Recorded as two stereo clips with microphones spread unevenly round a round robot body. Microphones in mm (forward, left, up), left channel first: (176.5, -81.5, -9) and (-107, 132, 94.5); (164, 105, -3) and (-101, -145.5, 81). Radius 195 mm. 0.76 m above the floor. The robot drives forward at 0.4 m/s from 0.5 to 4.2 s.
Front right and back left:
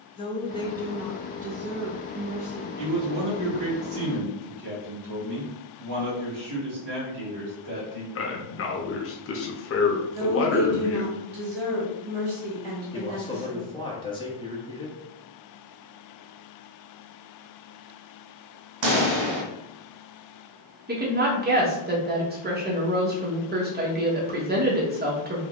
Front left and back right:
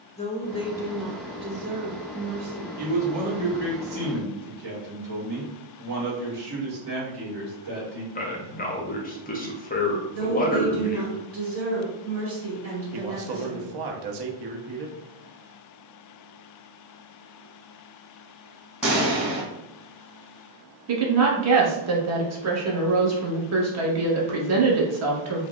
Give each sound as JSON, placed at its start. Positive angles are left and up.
{"t": 0.2, "sound": "a woman speaking", "azimuth_deg": 5, "distance_m": 0.6}
{"t": 2.8, "sound": "a man speaking", "azimuth_deg": -170, "distance_m": 1.1}
{"t": 8.2, "sound": "a man speaking", "azimuth_deg": -10, "distance_m": 0.7}
{"t": 10.1, "sound": "a woman speaking", "azimuth_deg": 160, "distance_m": 2.0}
{"t": 12.9, "sound": "a man speaking", "azimuth_deg": -105, "distance_m": 0.9}
{"t": 18.8, "sound": "a pop", "azimuth_deg": 140, "distance_m": 1.4}
{"t": 20.9, "sound": "a woman speaking", "azimuth_deg": -150, "distance_m": 1.1}